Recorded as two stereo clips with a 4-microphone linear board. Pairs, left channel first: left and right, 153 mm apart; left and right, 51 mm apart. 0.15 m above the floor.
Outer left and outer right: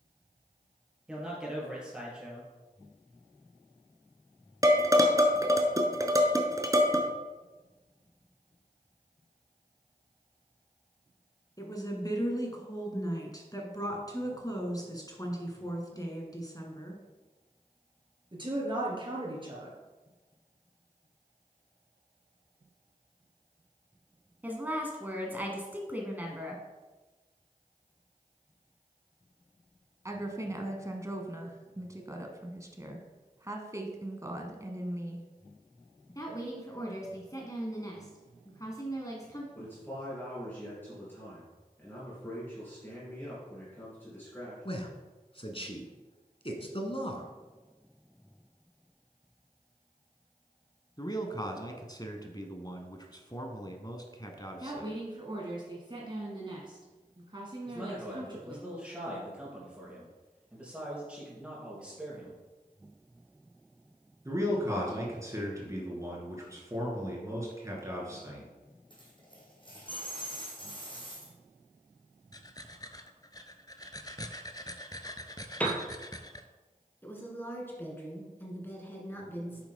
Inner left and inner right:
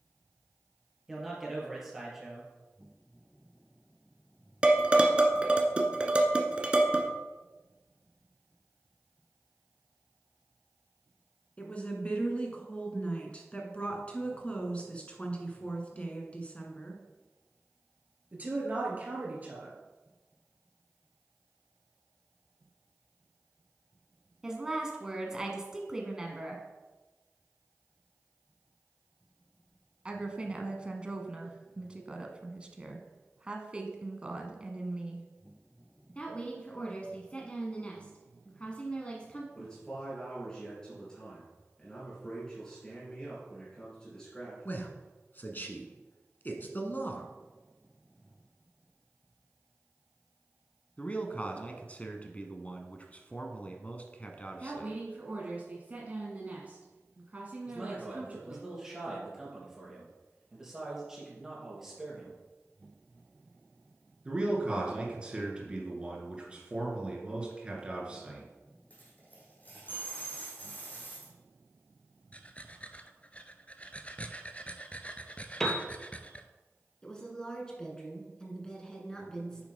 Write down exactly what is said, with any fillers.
You'll not get over it, Sideshow. It was a bitterly cold night that brought to a close this twenty-fourth day of December. The two had not encountered each other. His last words I distinctly remember. Agrafena Alexandrovna, Dmitri got up from his chair. Have faith in God and in me. Without waiting for orders, they sat down in the nest, and crossing their legs comfortably. But it's five hours yet till the time, and I'm afraid she'll stand me up when it comes to the scratch. Well, said she, it's the law. The real cause I consider to be the one which was formerly most kept out of sight. Without waiting for orders, they sat down in the nest, and crossing their legs comfortably. Was a little shy of the company for him, and besides, she could not always spare him. The real cause I consider to be the one which was formerly most kept out of sight. It was a large bedroom, and the bed had not been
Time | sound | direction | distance
1.1 | a man speaking | 5° right (ahead or behind) | 3.5 m
4.6 | dishes clattering | 20° right (ahead or behind) | 1.1 m
11.6 | a woman speaking | 25° left (ahead or behind) | 1.7 m
18.3 | a woman speaking | 30° right (ahead or behind) | 2.5 m
24.4 | a woman speaking | 10° right (ahead or behind) | 1.1 m
30.1 | a woman speaking | 20° right (ahead or behind) | 1.0 m
36.1 | a woman speaking | 25° left (ahead or behind) | 1.2 m
39.5 | a man speaking | 15° left (ahead or behind) | 3.5 m
44.6 | a man speaking | 35° left (ahead or behind) | 1.4 m
51.0 | a man speaking | 25° left (ahead or behind) | 1.1 m
54.5 | a woman speaking | 30° right (ahead or behind) | 1.6 m
57.7 | a man speaking | 10° right (ahead or behind) | 4 m
64.2 | a man speaking | 20° right (ahead or behind) | 2.5 m
68.9 | a dropped coin | 30° left (ahead or behind) | 3 m
72.3 | breathing | 25° left (ahead or behind) | 0.6 m
75.6 | a piano | 10° left (ahead or behind) | 1.2 m
77.0 | a woman speaking | 15° left (ahead or behind) | 2 m